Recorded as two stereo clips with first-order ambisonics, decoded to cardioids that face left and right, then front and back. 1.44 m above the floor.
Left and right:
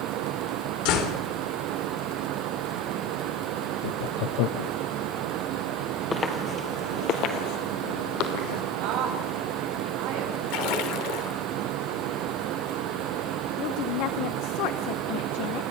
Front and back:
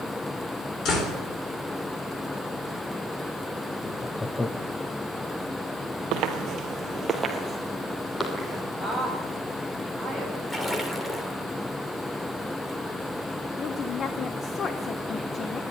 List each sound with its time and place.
0.8 s a door slam: 60° left, 4 m
3.8 s laughter: 80° left, 0.9 m
6.1 s footsteps: 165° left, 2 m; by 8.6 s 75° left, 3.5 m
8.7 s a woman speaking: 80° right, 9 m
10.5 s a splash: 80° left, 2.5 m
13.6 s a woman speaking: 65° left, 1.1 m